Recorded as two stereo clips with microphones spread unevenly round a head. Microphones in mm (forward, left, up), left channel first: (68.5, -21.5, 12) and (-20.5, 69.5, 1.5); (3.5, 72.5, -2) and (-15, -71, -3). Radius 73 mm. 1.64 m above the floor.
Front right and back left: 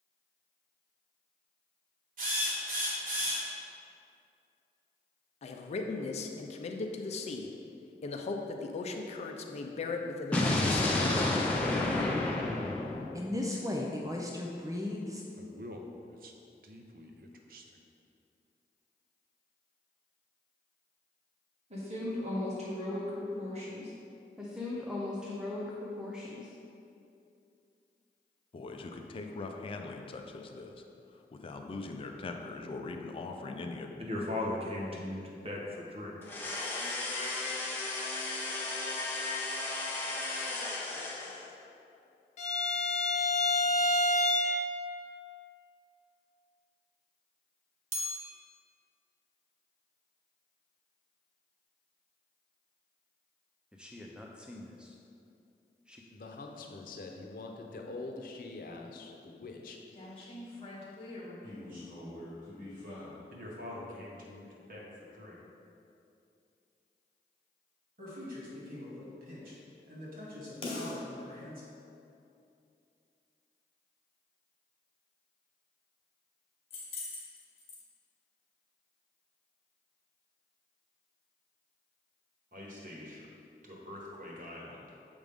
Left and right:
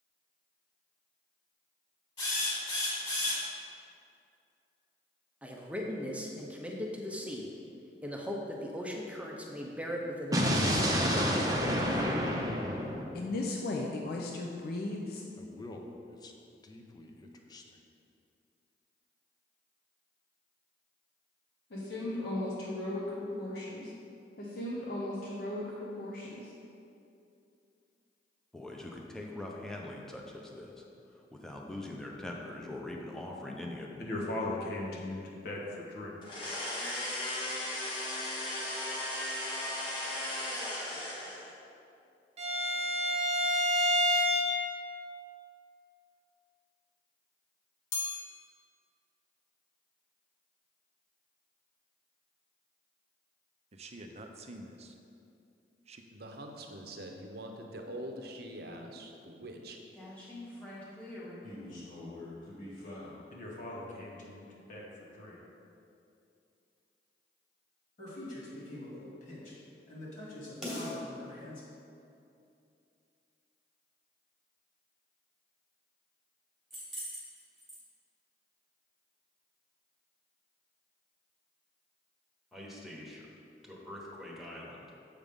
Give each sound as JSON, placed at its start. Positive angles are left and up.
{"t": 2.2, "sound": "a drill", "azimuth_deg": 135, "distance_m": 2.0}
{"t": 5.4, "sound": "a man speaking", "azimuth_deg": -15, "distance_m": 0.6}
{"t": 10.3, "sound": "an explosion", "azimuth_deg": -100, "distance_m": 0.7}
{"t": 13.2, "sound": "a woman speaking", "azimuth_deg": 70, "distance_m": 0.5}
{"t": 15.4, "sound": "a man speaking", "azimuth_deg": 145, "distance_m": 0.6}
{"t": 21.7, "sound": "a woman speaking", "azimuth_deg": 95, "distance_m": 2.0}
{"t": 24.4, "sound": "a woman speaking", "azimuth_deg": 50, "distance_m": 0.8}
{"t": 28.5, "sound": "a man speaking", "azimuth_deg": -5, "distance_m": 0.6}
{"t": 34.0, "sound": "a man speaking", "azimuth_deg": 90, "distance_m": 1.1}
{"t": 36.2, "sound": "a blender", "azimuth_deg": 25, "distance_m": 1.3}
{"t": 42.4, "sound": "a violin", "azimuth_deg": -60, "distance_m": 0.7}
{"t": 47.9, "sound": "a chime", "azimuth_deg": 100, "distance_m": 1.2}
{"t": 53.7, "sound": "a man speaking", "azimuth_deg": -140, "distance_m": 0.5}
{"t": 56.1, "sound": "a man speaking", "azimuth_deg": -75, "distance_m": 0.7}
{"t": 59.9, "sound": "a woman speaking", "azimuth_deg": 0, "distance_m": 2.0}
{"t": 61.4, "sound": "a man speaking", "azimuth_deg": 115, "distance_m": 2.0}
{"t": 63.3, "sound": "a man speaking", "azimuth_deg": 120, "distance_m": 1.4}
{"t": 68.0, "sound": "a man speaking", "azimuth_deg": 120, "distance_m": 2.5}
{"t": 70.6, "sound": "a snare drum", "azimuth_deg": -10, "distance_m": 2.0}
{"t": 76.7, "sound": "keys jangling", "azimuth_deg": -10, "distance_m": 1.9}
{"t": 82.5, "sound": "a man speaking", "azimuth_deg": 175, "distance_m": 1.0}